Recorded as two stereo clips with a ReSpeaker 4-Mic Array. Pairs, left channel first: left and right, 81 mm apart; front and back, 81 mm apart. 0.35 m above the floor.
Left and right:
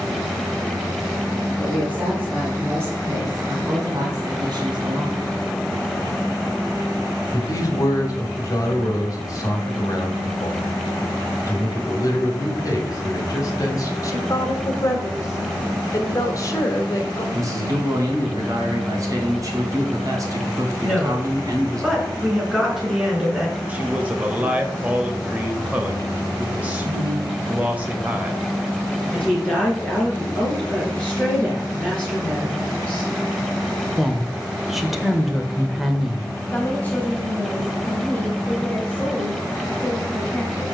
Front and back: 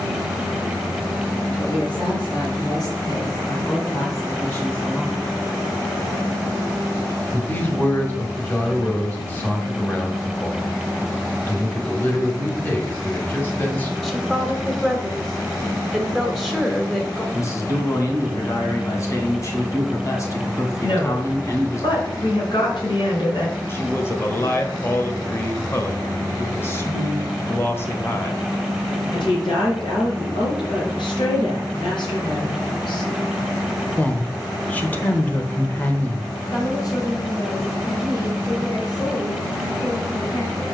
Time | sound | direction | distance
1.6 | a woman speaking | 10° right | 3.5 m
7.3 | a man speaking | 60° left | 2.5 m
14.0 | a woman speaking | 85° left | 1.9 m
17.3 | a man speaking | 50° right | 2.5 m
20.8 | a woman speaking | 5° right | 4.5 m
23.7 | a man speaking | 30° right | 1.6 m
29.1 | a woman speaking | 15° left | 5 m
34.0 | a woman speaking | 5° right | 1.1 m
36.5 | a woman speaking | 25° left | 2 m